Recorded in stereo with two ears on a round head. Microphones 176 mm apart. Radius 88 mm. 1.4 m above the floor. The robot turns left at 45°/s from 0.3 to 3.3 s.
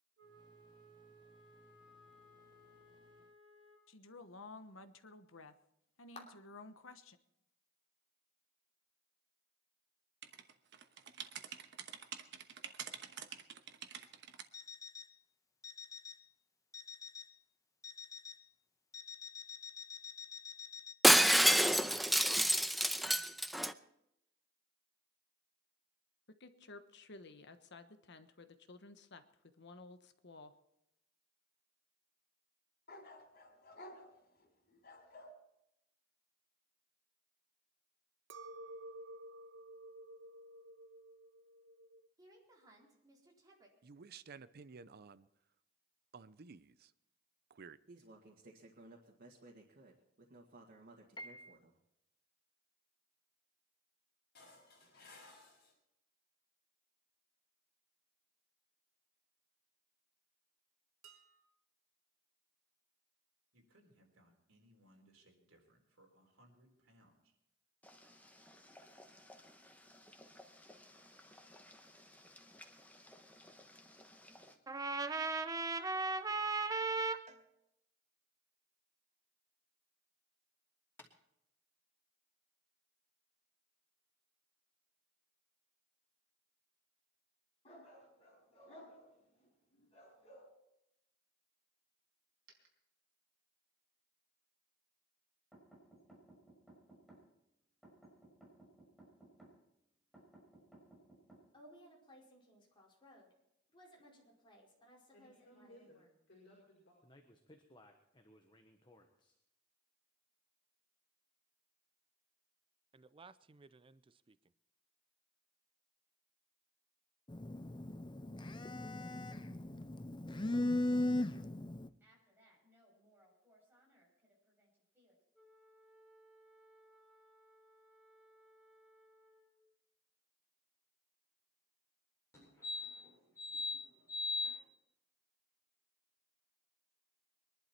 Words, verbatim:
She drew a long mud turtle breath and answered her own question. Cricket chirped shrilly outside the tent where the children slept with one old squaw. Hearing the hunt, Mister Tebrick... You wished an opinion on... on these? Queried. These walking sticks had grown up the best way they could, with no father or mother to care for them. You couldn't have got anyone to say different for a hundred pounds. In King's Cross Road. It wasn't much of a place, but I suppose it might have worked. The night was pitch black, and it was raining torrents. And at last he made an end to speaking. After that, no moral force on earth could have prevented Felix.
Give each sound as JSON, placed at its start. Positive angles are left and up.
{"t": 0.2, "sound": "a flute", "azimuth_deg": -105, "distance_m": 4.5}
{"t": 3.9, "sound": "a woman speaking", "side_deg": 75, "distance_m": 1.1}
{"t": 6.2, "sound": "a clap", "side_deg": 35, "distance_m": 2.5}
{"t": 10.2, "sound": "writing", "side_deg": -60, "distance_m": 1.1}
{"t": 14.5, "sound": "an alarm clock", "side_deg": 15, "distance_m": 0.5}
{"t": 21.0, "sound": "breaking glass", "side_deg": 0, "distance_m": 0.5}
{"t": 26.3, "sound": "a woman speaking", "side_deg": 60, "distance_m": 1.2}
{"t": 32.9, "sound": "a dog barking", "side_deg": 55, "distance_m": 3.0}
{"t": 38.3, "sound": "a clink", "side_deg": -65, "distance_m": 0.9}
{"t": 42.2, "sound": "a woman speaking", "side_deg": -20, "distance_m": 4.0}
{"t": 43.8, "sound": "a man speaking", "side_deg": -55, "distance_m": 0.7}
{"t": 47.9, "sound": "a man speaking", "side_deg": -55, "distance_m": 2.0}
{"t": 51.2, "sound": "a piano", "side_deg": 25, "distance_m": 0.7}
{"t": 54.4, "sound": "dishes clattering", "side_deg": 55, "distance_m": 5.5}
{"t": 61.0, "sound": "dishes clattering", "side_deg": -80, "distance_m": 3.0}
{"t": 63.5, "sound": "a man speaking", "side_deg": -75, "distance_m": 4.0}
{"t": 67.8, "sound": "boiling", "side_deg": 10, "distance_m": 1.3}
{"t": 74.7, "sound": "a trumpet", "side_deg": -20, "distance_m": 0.7}
{"t": 77.3, "sound": "a cowbell", "side_deg": -35, "distance_m": 1.6}
{"t": 81.0, "sound": "tapping", "side_deg": 10, "distance_m": 3.0}
{"t": 87.7, "sound": "a dog barking", "side_deg": 35, "distance_m": 6.0}
{"t": 92.5, "sound": "a dropped coin", "side_deg": -65, "distance_m": 4.5}
{"t": 95.5, "sound": "knocking", "side_deg": 0, "distance_m": 6.0}
{"t": 101.5, "sound": "a woman speaking", "side_deg": 25, "distance_m": 5.0}
{"t": 105.1, "sound": "a woman speaking", "side_deg": 60, "distance_m": 5.5}
{"t": 107.0, "sound": "a man speaking", "side_deg": 25, "distance_m": 1.2}
{"t": 112.9, "sound": "a man speaking", "side_deg": -25, "distance_m": 0.6}
{"t": 117.3, "sound": "a phone buzzing", "side_deg": 25, "distance_m": 0.6}
{"t": 122.0, "sound": "a woman speaking", "side_deg": -10, "distance_m": 7.5}
{"t": 125.3, "sound": "a flute", "side_deg": 0, "distance_m": 4.5}
{"t": 132.3, "sound": "a fire alarm", "side_deg": 15, "distance_m": 8.0}